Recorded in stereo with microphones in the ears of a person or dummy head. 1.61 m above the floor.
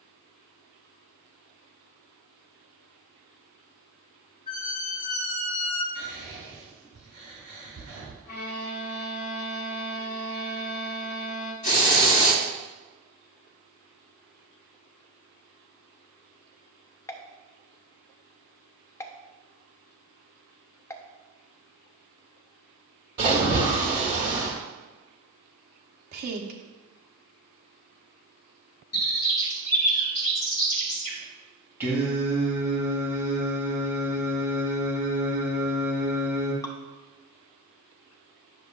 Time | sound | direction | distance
4.5 | a squeak | 45° left (ahead or behind) | 1.2 m
6.0 | whispering | 55° right (ahead or behind) | 3.5 m
8.2 | a violin | 50° left (ahead or behind) | 1.5 m
11.6 | a hiss | 45° left (ahead or behind) | 3 m
17.1 | a pop | 15° left (ahead or behind) | 0.5 m
23.2 | a splash | 15° right (ahead or behind) | 1.5 m
26.1 | a woman speaking | 45° right (ahead or behind) | 1.0 m
28.9 | a bird | 55° left (ahead or behind) | 2.5 m
31.8 | singing | 10° right (ahead or behind) | 2.5 m
36.6 | dripping | 20° left (ahead or behind) | 0.6 m